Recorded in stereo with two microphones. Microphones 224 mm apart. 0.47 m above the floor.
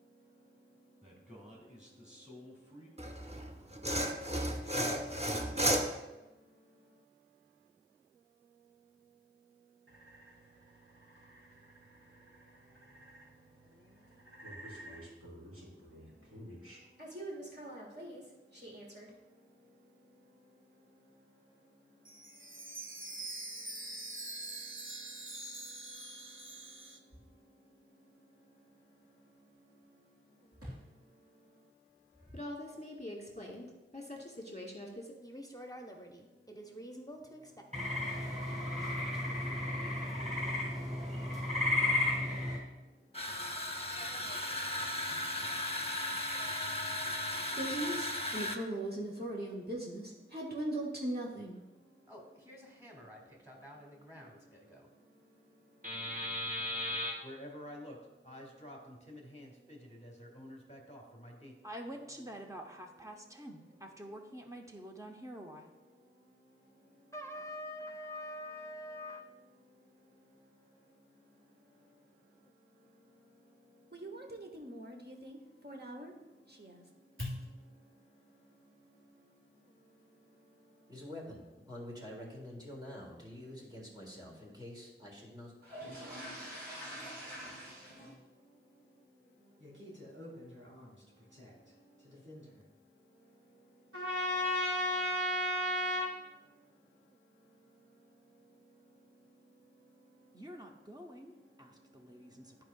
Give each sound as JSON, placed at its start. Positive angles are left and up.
{"t": 1.0, "sound": "a man speaking", "side_deg": -35, "distance_m": 3.0}
{"t": 3.0, "sound": "sawing", "side_deg": -30, "distance_m": 0.8}
{"t": 9.9, "sound": "a bird", "side_deg": -70, "distance_m": 2.5}
{"t": 14.4, "sound": "a man speaking", "side_deg": -80, "distance_m": 4.0}
{"t": 17.0, "sound": "a woman speaking", "side_deg": -50, "distance_m": 1.9}
{"t": 22.1, "sound": "a chime", "side_deg": -60, "distance_m": 0.6}
{"t": 27.1, "sound": "a thud", "side_deg": -85, "distance_m": 4.0}
{"t": 32.3, "sound": "a woman speaking", "side_deg": 30, "distance_m": 1.6}
{"t": 35.2, "sound": "a woman speaking", "side_deg": 15, "distance_m": 0.8}
{"t": 37.7, "sound": "a bird", "side_deg": -30, "distance_m": 2.5}
{"t": 43.1, "sound": "crushing", "side_deg": 25, "distance_m": 0.7}
{"t": 47.6, "sound": "a woman speaking", "side_deg": -45, "distance_m": 1.5}
{"t": 52.1, "sound": "a man speaking", "side_deg": -10, "distance_m": 1.6}
{"t": 55.8, "sound": "a buzzer", "side_deg": -35, "distance_m": 1.7}
{"t": 57.2, "sound": "a man speaking", "side_deg": 30, "distance_m": 1.4}
{"t": 61.6, "sound": "a woman speaking", "side_deg": -15, "distance_m": 0.8}
{"t": 67.1, "sound": "a trumpet", "side_deg": 15, "distance_m": 0.5}
{"t": 73.9, "sound": "a woman speaking", "side_deg": -45, "distance_m": 1.1}
{"t": 77.2, "sound": "a pop", "side_deg": -70, "distance_m": 2.0}
{"t": 80.9, "sound": "a man speaking", "side_deg": -15, "distance_m": 1.8}
{"t": 85.6, "sound": "a toilet flushing", "side_deg": -45, "distance_m": 3.5}
{"t": 89.6, "sound": "a man speaking", "side_deg": -55, "distance_m": 3.5}
{"t": 93.9, "sound": "a trumpet", "side_deg": -75, "distance_m": 2.0}
{"t": 100.3, "sound": "a woman speaking", "side_deg": -15, "distance_m": 0.7}